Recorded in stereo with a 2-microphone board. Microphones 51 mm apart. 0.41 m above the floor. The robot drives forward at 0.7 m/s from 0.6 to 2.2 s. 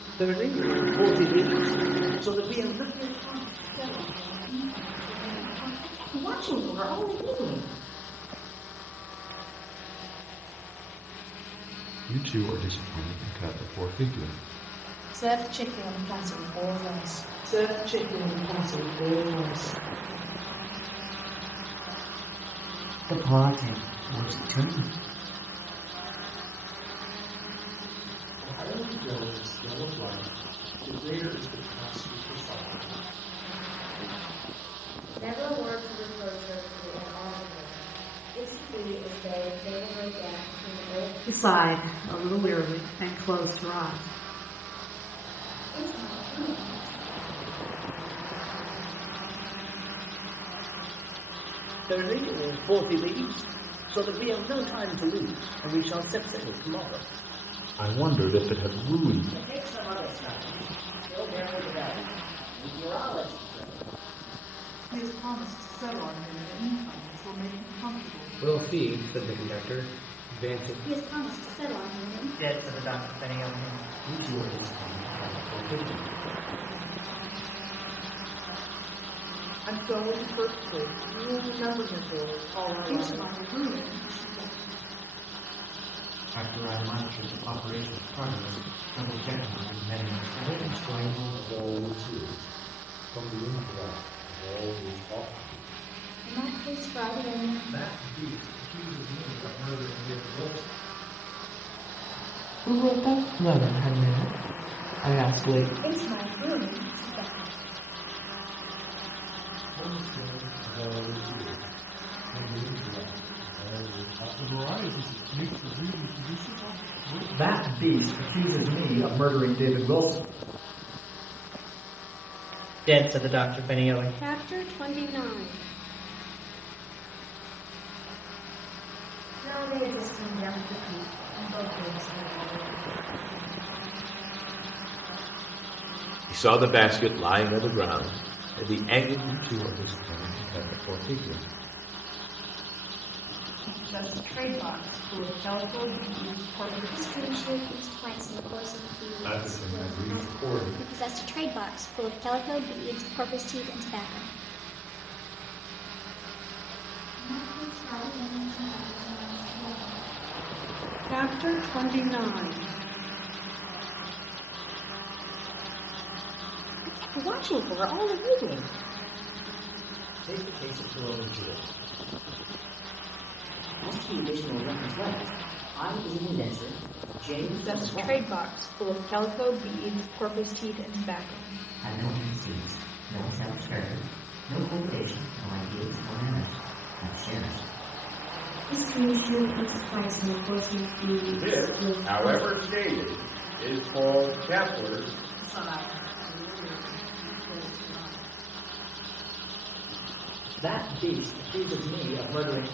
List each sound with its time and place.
0.2 s a man speaking: 20° right (ahead or behind), 1.0 m; by 2.9 s 15° right (ahead or behind), 1.2 m
3.0 s a woman speaking: 40° right (ahead or behind), 4 m
5.8 s a woman speaking: 20° right (ahead or behind), 4 m
12.1 s a man speaking: 20° right (ahead or behind), 0.8 m
15.1 s a woman speaking: 10° right (ahead or behind), 1.5 m
17.4 s a woman speaking: 20° right (ahead or behind), 1.7 m
23.1 s a woman speaking: 25° right (ahead or behind), 1.2 m
28.4 s a man speaking: centre (ahead or behind), 3 m
35.2 s a woman speaking: 60° right (ahead or behind), 6 m
41.3 s a woman speaking: 50° left (ahead or behind), 1.2 m
45.7 s a woman speaking: 65° right (ahead or behind), 5.5 m
51.9 s a man speaking: 25° right (ahead or behind), 0.8 m
57.8 s a man speaking: 20° left (ahead or behind), 0.7 m
59.3 s a man speaking: centre (ahead or behind), 3.5 m
64.9 s a woman speaking: 5° left (ahead or behind), 3 m
68.4 s a man speaking: 30° left (ahead or behind), 1.4 m
70.8 s a woman speaking: 10° right (ahead or behind), 1.2 m
72.4 s a man speaking: 35° left (ahead or behind), 3.5 m
74.0 s a man speaking: 25° left (ahead or behind), 2.5 m
79.7 s a woman speaking: 20° right (ahead or behind), 0.9 m
82.9 s a woman speaking: centre (ahead or behind), 3.5 m
86.3 s a man speaking: 30° right (ahead or behind), 4 m
90.4 s a man speaking: 20° right (ahead or behind), 1.5 m
96.2 s a woman speaking: 15° left (ahead or behind), 1.7 m
97.7 s a man speaking: 30° left (ahead or behind), 4 m
102.7 s a woman speaking: 35° left (ahead or behind), 1.1 m
105.8 s a woman speaking: 55° right (ahead or behind), 1.8 m
109.7 s a man speaking: 80° right, 6 m
114.4 s a man speaking: 65° right (ahead or behind), 2 m
117.3 s a man speaking: 50° right (ahead or behind), 2 m
122.9 s a man speaking: 30° right (ahead or behind), 1.2 m
124.2 s a woman speaking: 10° left (ahead or behind), 1.2 m
129.4 s a woman speaking: 70° right (ahead or behind), 4 m
136.3 s a man speaking: centre (ahead or behind), 0.9 m
139.3 s a man speaking: 30° left (ahead or behind), 1.2 m
143.7 s a woman speaking: 45° left (ahead or behind), 2.5 m
146.9 s a woman speaking: 20° right (ahead or behind), 1.6 m
149.2 s a man speaking: 50° right (ahead or behind), 4 m
150.8 s a woman speaking: 5° left (ahead or behind), 0.8 m
157.2 s a woman speaking: 30° left (ahead or behind), 4 m
161.1 s a woman speaking: 15° right (ahead or behind), 1.1 m
166.8 s a woman speaking: 15° left (ahead or behind), 0.8 m
170.2 s a man speaking: 10° left (ahead or behind), 1.2 m
173.8 s a man speaking: 10° left (ahead or behind), 5.5 m
177.4 s a woman speaking: 25° left (ahead or behind), 0.8 m
181.8 s a man speaking: 65° right (ahead or behind), 3 m
188.7 s a woman speaking: 70° right (ahead or behind), 4.5 m
191.4 s a man speaking: 35° right (ahead or behind), 2.5 m
195.3 s a woman speaking: 25° right (ahead or behind), 5 m
200.6 s a man speaking: 25° left (ahead or behind), 4 m